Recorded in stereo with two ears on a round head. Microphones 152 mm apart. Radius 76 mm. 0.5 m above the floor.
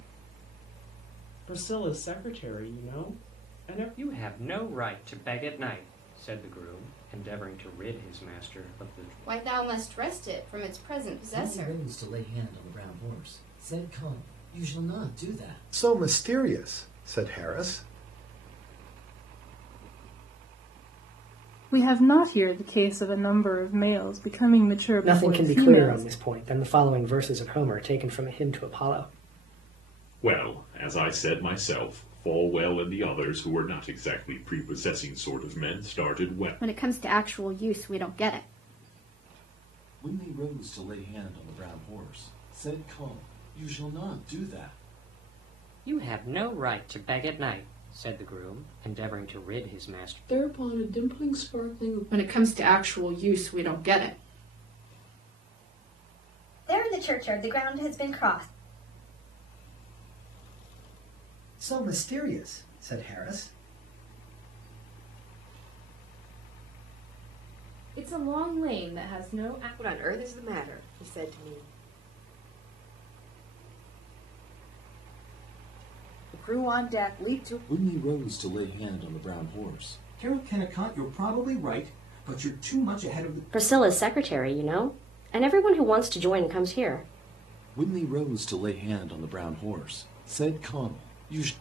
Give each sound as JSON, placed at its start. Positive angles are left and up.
{"t": 1.5, "sound": "a woman speaking", "side_deg": 45, "distance_m": 2.0}
{"t": 4.0, "sound": "a man speaking", "side_deg": 10, "distance_m": 1.5}
{"t": 9.3, "sound": "a woman speaking", "side_deg": -30, "distance_m": 3.0}
{"t": 11.3, "sound": "a man speaking", "side_deg": -55, "distance_m": 6.0}
{"t": 15.7, "sound": "a man speaking", "side_deg": -10, "distance_m": 1.2}
{"t": 21.7, "sound": "a woman speaking", "side_deg": 15, "distance_m": 0.7}
{"t": 25.0, "sound": "a man speaking", "side_deg": -40, "distance_m": 1.4}
{"t": 30.2, "sound": "a man speaking", "side_deg": 40, "distance_m": 1.1}
{"t": 36.6, "sound": "a woman speaking", "side_deg": 10, "distance_m": 0.7}
{"t": 40.0, "sound": "a man speaking", "side_deg": -5, "distance_m": 3.5}
{"t": 45.9, "sound": "a man speaking", "side_deg": -25, "distance_m": 1.0}
{"t": 50.3, "sound": "a woman speaking", "side_deg": 35, "distance_m": 1.9}
{"t": 52.1, "sound": "a woman speaking", "side_deg": -45, "distance_m": 1.9}
{"t": 56.7, "sound": "a woman speaking", "side_deg": 20, "distance_m": 3.0}
{"t": 61.6, "sound": "a man speaking", "side_deg": -55, "distance_m": 4.5}
{"t": 68.0, "sound": "a woman speaking", "side_deg": -30, "distance_m": 1.4}
{"t": 69.8, "sound": "a woman speaking", "side_deg": -25, "distance_m": 1.6}
{"t": 76.3, "sound": "a woman speaking", "side_deg": 20, "distance_m": 1.1}
{"t": 77.7, "sound": "a man speaking", "side_deg": 30, "distance_m": 1.3}
{"t": 80.2, "sound": "a man speaking", "side_deg": -25, "distance_m": 3.5}
{"t": 83.5, "sound": "a woman speaking", "side_deg": -5, "distance_m": 1.2}
{"t": 87.8, "sound": "a man speaking", "side_deg": -5, "distance_m": 0.8}